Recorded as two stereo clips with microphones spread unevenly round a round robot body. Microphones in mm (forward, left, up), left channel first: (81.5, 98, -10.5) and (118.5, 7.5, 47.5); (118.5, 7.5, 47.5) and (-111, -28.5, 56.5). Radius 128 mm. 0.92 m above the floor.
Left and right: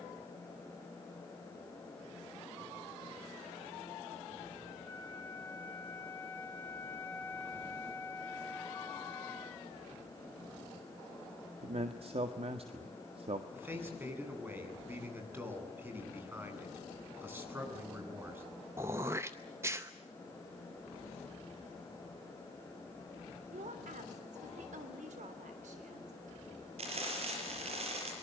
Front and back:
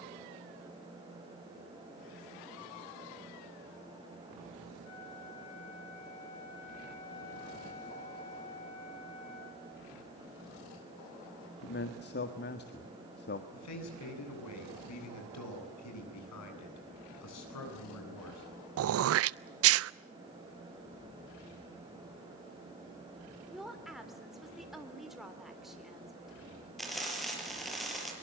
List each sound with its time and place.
4.8 s a flute: 35° left, 7.5 m
11.6 s a man speaking: 35° right, 1.8 m
13.5 s a man speaking: straight ahead, 8 m
18.8 s throat clearing: 160° right, 0.5 m
23.5 s a woman speaking: 80° right, 3.5 m
26.8 s frying: 80° right, 6.5 m